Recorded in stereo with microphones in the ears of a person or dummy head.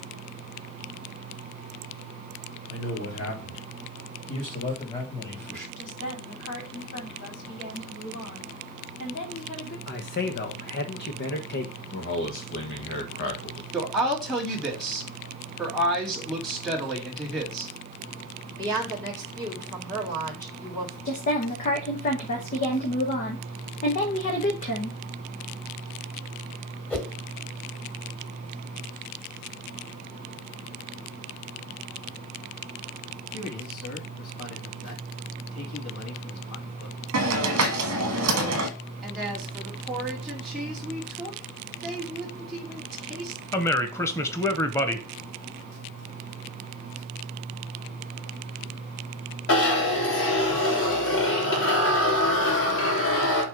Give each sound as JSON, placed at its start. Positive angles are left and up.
{"t": 2.7, "sound": "a man speaking", "side_deg": 80, "distance_m": 3.0}
{"t": 5.8, "sound": "a woman speaking", "side_deg": 75, "distance_m": 3.5}
{"t": 9.9, "sound": "a man speaking", "side_deg": 50, "distance_m": 1.2}
{"t": 11.9, "sound": "a man speaking", "side_deg": 60, "distance_m": 1.7}
{"t": 13.7, "sound": "a woman speaking", "side_deg": -5, "distance_m": 3.0}
{"t": 18.6, "sound": "a woman speaking", "side_deg": 5, "distance_m": 2.5}
{"t": 21.1, "sound": "a woman speaking", "side_deg": 40, "distance_m": 1.2}
{"t": 26.9, "sound": "a whoosh", "side_deg": 10, "distance_m": 1.3}
{"t": 33.3, "sound": "a man speaking", "side_deg": 85, "distance_m": 2.5}
{"t": 37.1, "sound": "a hiss", "side_deg": -75, "distance_m": 1.3}
{"t": 39.0, "sound": "a woman speaking", "side_deg": -5, "distance_m": 3.0}
{"t": 43.5, "sound": "a man speaking", "side_deg": 10, "distance_m": 1.0}
{"t": 49.5, "sound": "a zipper", "side_deg": 70, "distance_m": 2.5}